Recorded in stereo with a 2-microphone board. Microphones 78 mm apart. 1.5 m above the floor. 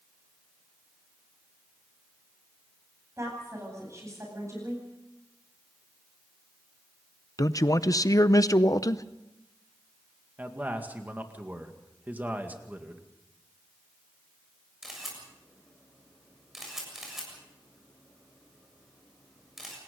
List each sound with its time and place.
3.2 s a woman speaking: 40° right (ahead or behind), 9.5 m
7.4 s a man speaking: 45° left (ahead or behind), 0.7 m
10.4 s a man speaking: 20° right (ahead or behind), 2 m
14.8 s a camera shutter: 5° right (ahead or behind), 7 m